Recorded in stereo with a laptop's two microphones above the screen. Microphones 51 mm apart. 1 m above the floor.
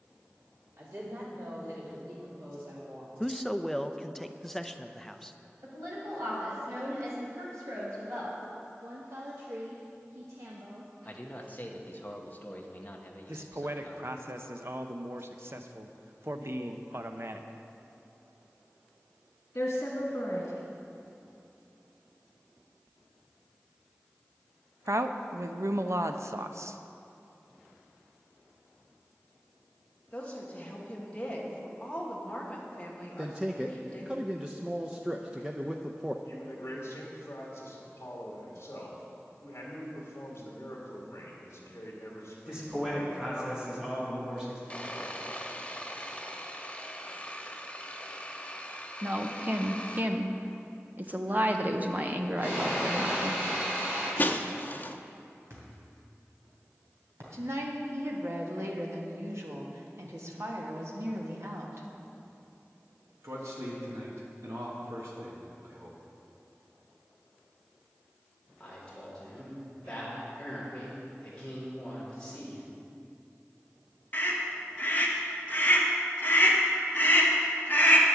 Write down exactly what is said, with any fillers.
Who so will can take possession of the house. The political office known as first row to wealth. One fell a tree, he tambo. I do not say that these horrible stories may not have a This poetic process is all the more successful for being automatic. There's several variety. Kraut with remoulade sauce. Those are to help him dig. All the Marmot family. Then take it and cut it into small strips together with the pork. Even the great Saint Francis Apollo himself, who annually performs the miracle of rain, is carried every spring. This poetic process is all the more successful. No, him, him. It's a lie that it was my anger I felt for him. Tonight he had read later than usual, and his fire was nearly out. Short sleep tonight, and off first thing, I hope. I told him that apparently the king wanted to see him.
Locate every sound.
0.8 s a woman speaking: 70° right (ahead or behind), 3 m; by 3.1 s 75° right (ahead or behind), 3 m
3.2 s a man speaking: 5° left (ahead or behind), 0.5 m
5.6 s a woman speaking: 80° right, 4 m
8.8 s a woman speaking: 65° right (ahead or behind), 1.2 m
11.1 s a man speaking: 35° left (ahead or behind), 0.9 m
13.3 s a man speaking: 55° right (ahead or behind), 0.6 m
19.6 s a woman speaking: 65° left (ahead or behind), 1.9 m
24.9 s a woman speaking: 75° right (ahead or behind), 0.5 m
30.1 s a woman speaking: 25° left (ahead or behind), 1.3 m
33.2 s a man speaking: 15° right (ahead or behind), 0.6 m
36.2 s a man speaking: 65° left (ahead or behind), 2 m
42.5 s a man speaking: 10° right (ahead or behind), 1.4 m
44.7 s sawing: 25° left (ahead or behind), 1.0 m
49.0 s a woman speaking: 35° right (ahead or behind), 0.7 m
52.4 s sawing: 35° right (ahead or behind), 4.5 m
54.2 s breaking glass: 40° left (ahead or behind), 0.7 m
55.5 s a thud: 65° right (ahead or behind), 2.5 m
57.3 s a woman speaking: 70° right (ahead or behind), 1.5 m
63.2 s a man speaking: 70° right (ahead or behind), 1.5 m
68.6 s a man speaking: 20° left (ahead or behind), 3 m
74.1 s a scream: 40° left (ahead or behind), 1.5 m